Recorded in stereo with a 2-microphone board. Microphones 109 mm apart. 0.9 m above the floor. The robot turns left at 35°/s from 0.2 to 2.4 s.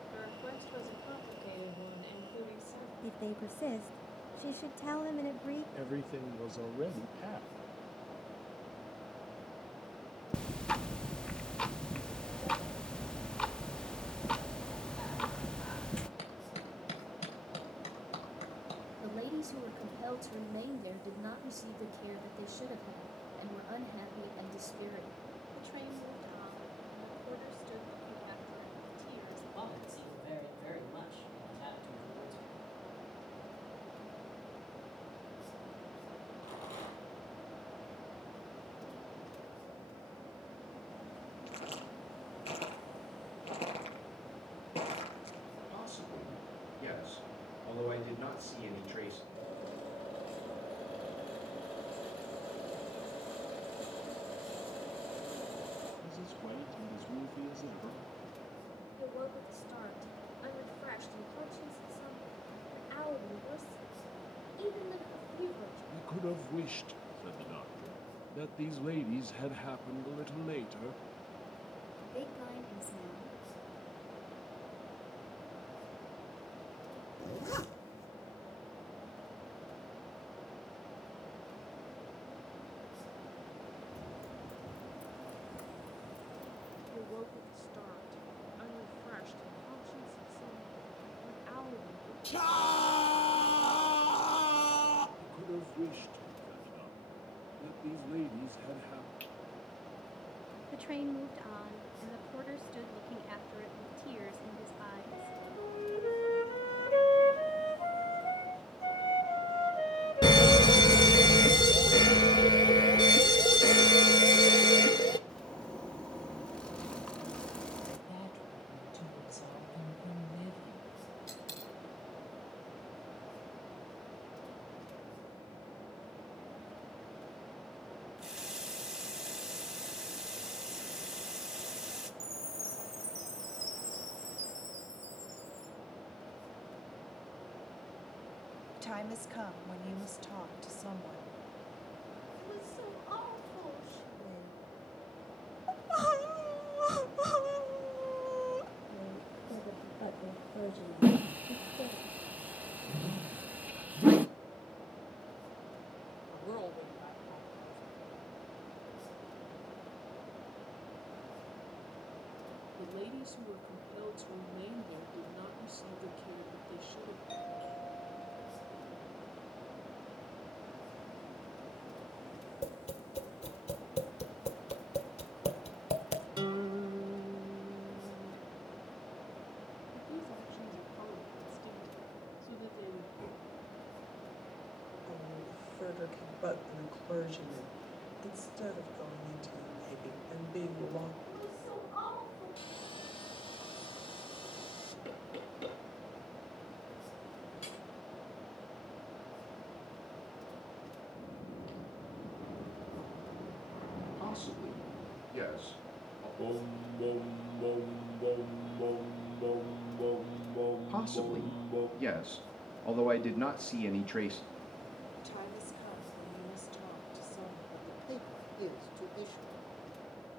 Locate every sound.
0.1 s a woman speaking: 175° left, 2.5 m; by 2.9 s 100° left, 2.5 m
3.0 s a woman speaking: 20° left (ahead or behind), 0.5 m
5.7 s a man speaking: centre (ahead or behind), 0.5 m
10.3 s ticking: 10° left (ahead or behind), 0.5 m
16.2 s a clap: 85° left, 4 m
19.0 s a woman speaking: 30° right (ahead or behind), 1.4 m
25.6 s a woman speaking: 35° right (ahead or behind), 2.5 m
29.6 s a man speaking: 45° left (ahead or behind), 8 m
36.4 s a rattle: 25° left (ahead or behind), 7.5 m
41.5 s a crack: 70° left (ahead or behind), 4.5 m
45.7 s a man speaking: 70° left (ahead or behind), 9.5 m
49.4 s a drill: 55° left (ahead or behind), 9.5 m
56.0 s a man speaking: 35° left (ahead or behind), 6.5 m
59.0 s a woman speaking: 30° left (ahead or behind), 4 m
65.9 s a man speaking: 10° left (ahead or behind), 0.9 m
72.1 s a woman speaking: 15° left (ahead or behind), 3.5 m
77.2 s a zipper: 30° left (ahead or behind), 0.8 m
83.9 s running footsteps: 30° left (ahead or behind), 1.6 m; by 86.8 s 15° left (ahead or behind), 3.5 m
86.9 s a woman speaking: centre (ahead or behind), 0.8 m
92.2 s a scream: 60° left (ahead or behind), 1.3 m
95.2 s a man speaking: 20° right (ahead or behind), 1.5 m
99.2 s cutlery clinking: 15° left (ahead or behind), 3 m
100.7 s a woman speaking: 10° right (ahead or behind), 0.9 m
105.1 s a flute: 85° left, 6.5 m
110.2 s an alarm: 40° left (ahead or behind), 0.8 m
115.3 s a zipper: 10° left (ahead or behind), 0.9 m
118.1 s a woman speaking: 80° left, 4.5 m
121.3 s a dropped coin: 30° left (ahead or behind), 4.5 m
128.2 s a running tap: 5° right (ahead or behind), 1.6 m
132.2 s a chime: 25° left (ahead or behind), 5.5 m
138.8 s a woman speaking: centre (ahead or behind), 1.6 m
142.4 s a woman speaking: 25° left (ahead or behind), 3.5 m
145.7 s crying: 5° left (ahead or behind), 0.6 m
148.9 s a woman speaking: 65° left (ahead or behind), 1.6 m
151.0 s a whoosh: 15° right (ahead or behind), 0.6 m
156.3 s a woman speaking: 50° left (ahead or behind), 1.4 m
162.8 s a woman speaking: 55° right (ahead or behind), 1.7 m
167.3 s a doorbell: 50° left (ahead or behind), 7.5 m
172.6 s tapping: 75° left (ahead or behind), 1.7 m
176.4 s a guitar: 45° right (ahead or behind), 2 m
179.9 s a woman speaking: 30° left (ahead or behind), 2 m
183.2 s breathing: 15° left (ahead or behind), 2.5 m
185.1 s a woman speaking: 5° left (ahead or behind), 4.5 m
191.2 s a woman speaking: 35° left (ahead or behind), 8.5 m
192.6 s sawing: 55° left (ahead or behind), 1.0 m
195.1 s knocking: 50° left (ahead or behind), 9 m
197.6 s dripping: 90° left, 5 m
201.1 s snoring: 55° left (ahead or behind), 7 m
204.2 s a man speaking: 55° left (ahead or behind), 8.5 m
206.4 s singing: 50° left (ahead or behind), 2.5 m
210.9 s a man speaking: 10° left (ahead or behind), 1.8 m
215.2 s a woman speaking: 75° left (ahead or behind), 2.5 m
217.7 s a man speaking: 40° left (ahead or behind), 1.9 m